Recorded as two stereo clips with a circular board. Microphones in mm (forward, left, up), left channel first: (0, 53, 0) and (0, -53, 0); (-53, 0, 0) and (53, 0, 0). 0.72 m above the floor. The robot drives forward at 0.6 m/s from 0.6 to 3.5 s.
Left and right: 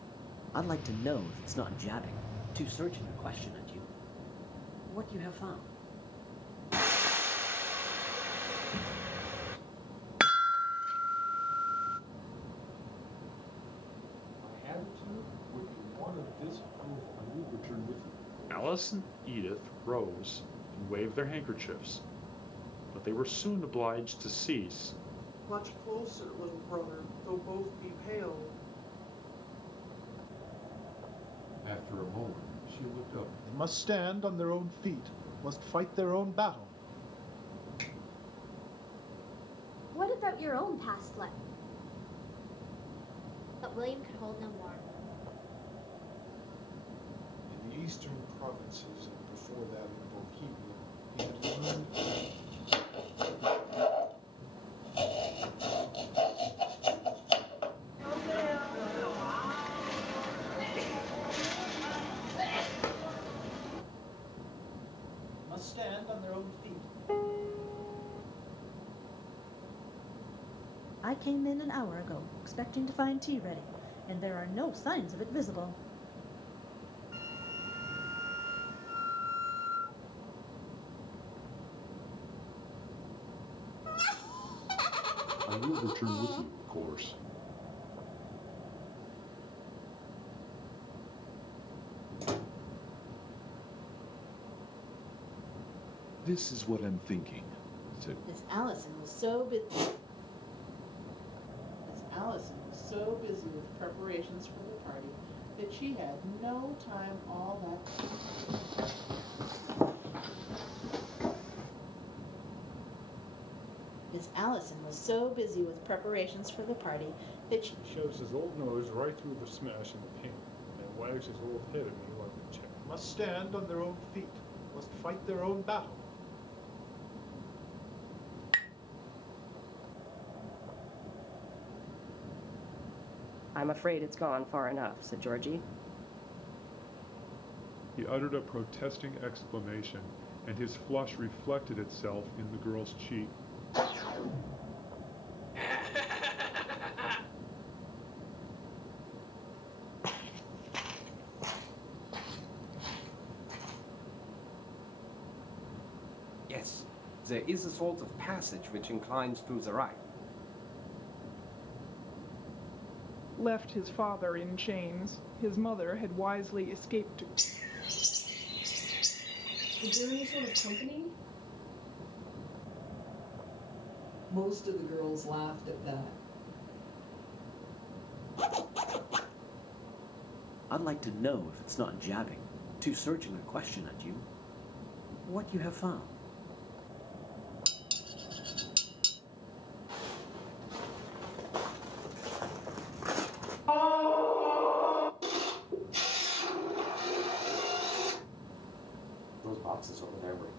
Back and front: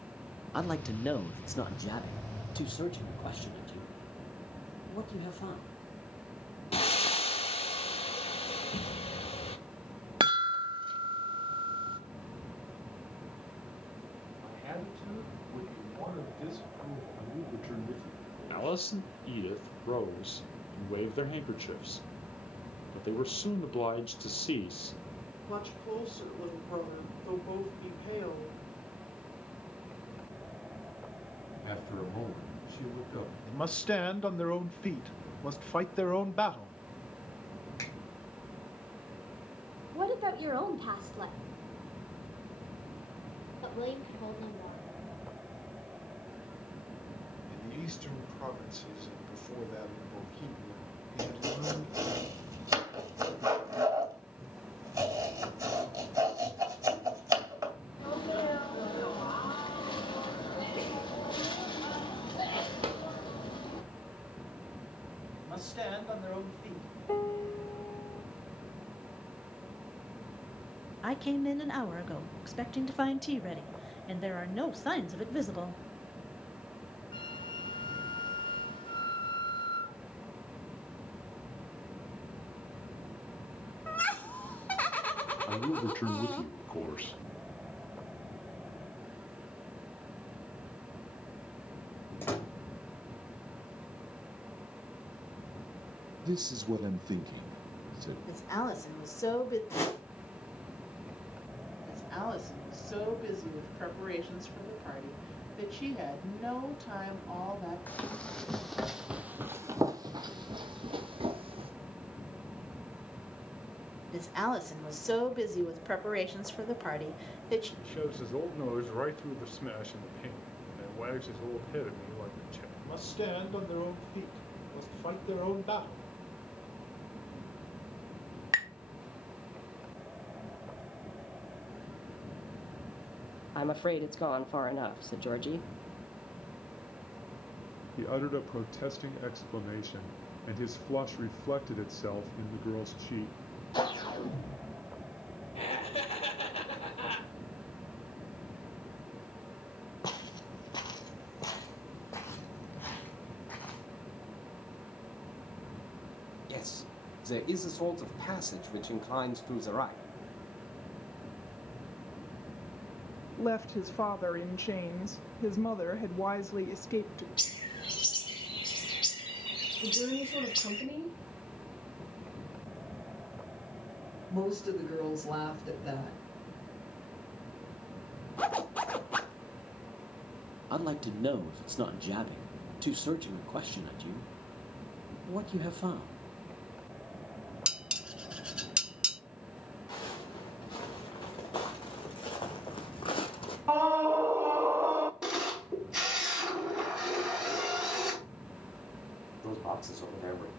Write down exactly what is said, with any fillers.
I'd like to know if it's not jabbing. Too searching a question or two. What you have found? My attitude would be one of disapproval. I will return with you. Alice and Edith rose and waved their handkerchiefs, but they were soon obliged to cease. Much closer, little brother, though both be pale. After a moment, she looked up. They must stand on their own feet, must fight their own battle. What about your own past life? But William could hold no more. In the eastern provinces and before that in Bohemia, must stand on their own feet. I came in an hour ago, expecting to find tea ready, and there are no signs of it visible. I will return with you, of course. This is what I'm thinking, said Miss Allison was so busy. Miss Allison was so busy with preparations for the party that she had no time all that. Miss Allison was so busy with preparations for the party that she shoves his old nose right through the smash in the paint, and then wags his old head at me like a chick. Must stand on their own feet, must fight their own battle. I'm afraid it's gone far enough, said Georgie. He uttered a protesting exclamation, and his flush reflected itself in the girl's cheek. Yes, there is a sort of passage which inclines to the right. Left his father in chains, his mother had wisely escaped to... Is there any sort of company? Most of the girls laughed at that. I'd like to know if it's not jabbing. Too searching a question at you. What you have found? Those boxes over there were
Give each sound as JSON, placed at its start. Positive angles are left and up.
{"t": 0.5, "sound": "a man speaking", "azimuth_deg": 80, "distance_m": 0.9}
{"t": 6.7, "sound": "breathing", "azimuth_deg": -160, "distance_m": 0.9}
{"t": 10.2, "sound": "a chime", "azimuth_deg": -15, "distance_m": 1.0}
{"t": 14.4, "sound": "a man speaking", "azimuth_deg": -85, "distance_m": 3.5}
{"t": 17.2, "sound": "a man speaking", "azimuth_deg": -75, "distance_m": 1.7}
{"t": 18.5, "sound": "a man speaking", "azimuth_deg": 165, "distance_m": 1.3}
{"t": 25.5, "sound": "a woman speaking", "azimuth_deg": 150, "distance_m": 4.0}
{"t": 31.6, "sound": "a man speaking", "azimuth_deg": -130, "distance_m": 5.0}
{"t": 33.5, "sound": "a man speaking", "azimuth_deg": -105, "distance_m": 1.1}
{"t": 37.8, "sound": "a finger snap", "azimuth_deg": -120, "distance_m": 5.0}
{"t": 39.9, "sound": "a woman speaking", "azimuth_deg": 40, "distance_m": 1.7}
{"t": 43.6, "sound": "a woman speaking", "azimuth_deg": 180, "distance_m": 2.5}
{"t": 47.5, "sound": "a man speaking", "azimuth_deg": -100, "distance_m": 3.0}
{"t": 51.2, "sound": "chopping", "azimuth_deg": 60, "distance_m": 2.5}
{"t": 58.0, "sound": "a sneeze", "azimuth_deg": 180, "distance_m": 1.6}
{"t": 62.8, "sound": "a drawer", "azimuth_deg": 25, "distance_m": 1.4}
{"t": 65.4, "sound": "a man speaking", "azimuth_deg": -85, "distance_m": 4.5}
{"t": 67.1, "sound": "a piano", "azimuth_deg": 150, "distance_m": 0.5}
{"t": 71.0, "sound": "a woman speaking", "azimuth_deg": 90, "distance_m": 1.1}
{"t": 77.1, "sound": "a flute", "azimuth_deg": -150, "distance_m": 1.0}
{"t": 83.9, "sound": "laughter", "azimuth_deg": 110, "distance_m": 1.7}
{"t": 85.5, "sound": "a man speaking", "azimuth_deg": -110, "distance_m": 1.5}
{"t": 92.2, "sound": "a door slam", "azimuth_deg": -110, "distance_m": 3.0}
{"t": 96.2, "sound": "a man speaking", "azimuth_deg": 15, "distance_m": 0.9}
{"t": 98.3, "sound": "a woman speaking", "azimuth_deg": -120, "distance_m": 1.8}
{"t": 99.7, "sound": "a whoosh", "azimuth_deg": -115, "distance_m": 4.0}
{"t": 101.8, "sound": "a woman speaking", "azimuth_deg": -90, "distance_m": 4.5}
{"t": 107.9, "sound": "running footsteps", "azimuth_deg": -110, "distance_m": 1.4}
{"t": 114.1, "sound": "a woman speaking", "azimuth_deg": 90, "distance_m": 2.0}
{"t": 117.8, "sound": "a man speaking", "azimuth_deg": -100, "distance_m": 1.6}
{"t": 122.8, "sound": "a man speaking", "azimuth_deg": 180, "distance_m": 3.0}
{"t": 128.5, "sound": "tapping", "azimuth_deg": -50, "distance_m": 1.4}
{"t": 133.6, "sound": "a woman speaking", "azimuth_deg": -150, "distance_m": 0.8}
{"t": 138.0, "sound": "a man speaking", "azimuth_deg": 160, "distance_m": 0.5}
{"t": 143.7, "sound": "a whoosh", "azimuth_deg": 140, "distance_m": 1.3}
{"t": 145.6, "sound": "laughter", "azimuth_deg": 175, "distance_m": 3.5}
{"t": 150.0, "sound": "footsteps", "azimuth_deg": 150, "distance_m": 1.0}
{"t": 156.5, "sound": "a man speaking", "azimuth_deg": -155, "distance_m": 1.3}
{"t": 163.4, "sound": "a woman speaking", "azimuth_deg": 155, "distance_m": 0.5}
{"t": 167.4, "sound": "a bird", "azimuth_deg": 140, "distance_m": 4.0}
{"t": 169.8, "sound": "a woman speaking", "azimuth_deg": -65, "distance_m": 4.5}
{"t": 174.3, "sound": "a woman speaking", "azimuth_deg": -85, "distance_m": 3.5}
{"t": 178.4, "sound": "a zipper", "azimuth_deg": 105, "distance_m": 0.8}
{"t": 180.7, "sound": "a man speaking", "azimuth_deg": 25, "distance_m": 1.3}
{"t": 187.7, "sound": "dishes clattering", "azimuth_deg": -80, "distance_m": 0.5}
{"t": 189.9, "sound": "footsteps", "azimuth_deg": -130, "distance_m": 4.5}
{"t": 193.7, "sound": "a scream", "azimuth_deg": 40, "distance_m": 0.8}
{"t": 195.2, "sound": "a camera shutter", "azimuth_deg": -80, "distance_m": 5.0}
{"t": 199.4, "sound": "a man speaking", "azimuth_deg": -110, "distance_m": 6.0}